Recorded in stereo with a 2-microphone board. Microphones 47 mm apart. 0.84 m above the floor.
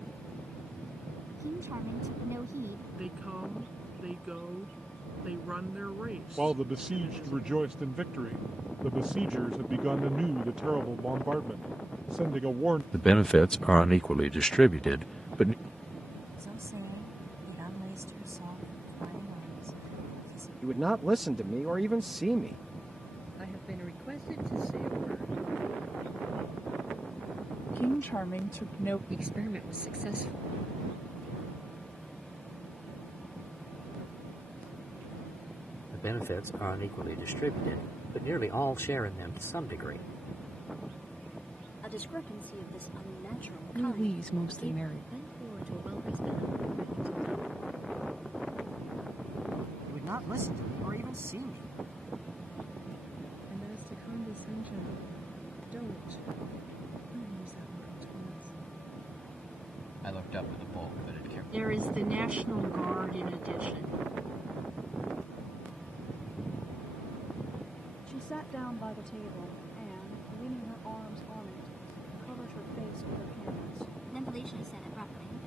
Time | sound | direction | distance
1.4 | a woman speaking | 65° right (ahead or behind) | ?
3.0 | a woman speaking | 20° right (ahead or behind) | ?
6.4 | a man speaking | 15° right (ahead or behind) | ?
12.9 | a man speaking | 15° left (ahead or behind) | ?
16.4 | a woman speaking | 80° right | ?
20.6 | a man speaking | 10° right (ahead or behind) | ?
23.4 | a man speaking | 10° right (ahead or behind) | ?
27.8 | a woman speaking | 45° left (ahead or behind) | ?
29.1 | a woman speaking | 20° right (ahead or behind) | ?
35.9 | a man speaking | 60° left (ahead or behind) | ?
41.8 | a woman speaking | 35° left (ahead or behind) | ?
43.7 | a woman speaking | 25° left (ahead or behind) | ?
45.1 | a woman speaking | 30° right (ahead or behind) | ?
49.9 | a man speaking | 60° right (ahead or behind) | ?
53.5 | a woman speaking | 30° right (ahead or behind) | ?
60.0 | a man speaking | 25° left (ahead or behind) | ?
61.5 | a woman speaking | 25° right (ahead or behind) | ?
68.1 | a woman speaking | 20° left (ahead or behind) | ?
74.1 | a woman speaking | 15° left (ahead or behind) | ?